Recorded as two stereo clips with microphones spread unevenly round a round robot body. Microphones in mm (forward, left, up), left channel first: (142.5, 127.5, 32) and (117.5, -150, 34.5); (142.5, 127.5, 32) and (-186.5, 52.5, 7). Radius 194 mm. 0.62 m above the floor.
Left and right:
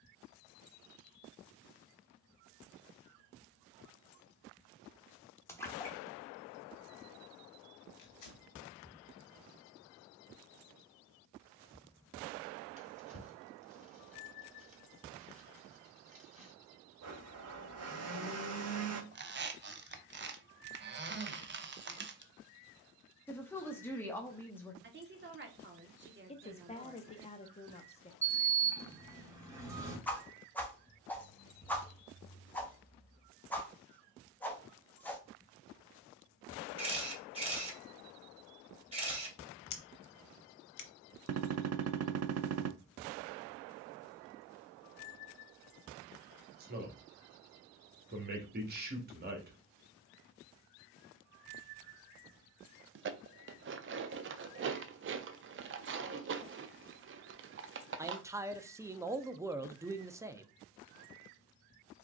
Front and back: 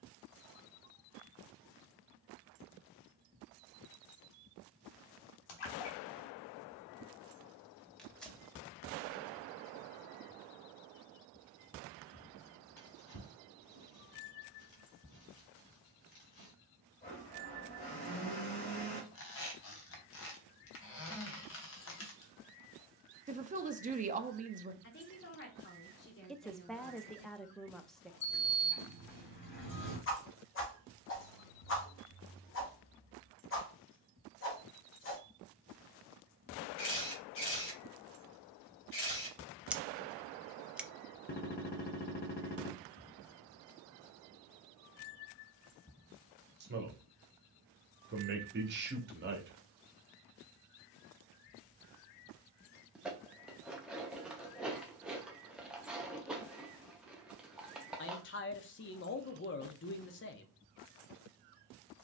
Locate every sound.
5.5 s a splash: 5° left, 1.4 m
8.0 s tearing paper: 100° left, 1.6 m
12.8 s a drawer: 30° right, 2.5 m
17.0 s a blender: 60° right, 1.2 m
19.1 s a squeak: 45° right, 0.9 m
23.3 s a woman speaking: 160° left, 0.7 m
24.8 s a woman speaking: 50° right, 1.5 m
26.3 s a woman speaking: 110° left, 0.5 m
28.2 s a sliding door: 15° right, 2.5 m
30.1 s a whoosh: 5° left, 1.4 m
36.8 s a camera shutter: 25° right, 3 m
39.7 s scissors: 105° left, 0.6 m
41.3 s a gunshot: 55° right, 0.5 m
46.6 s a man speaking: 130° right, 1.1 m
53.0 s dishes clattering: 85° right, 0.5 m
58.0 s a man speaking: 20° right, 0.6 m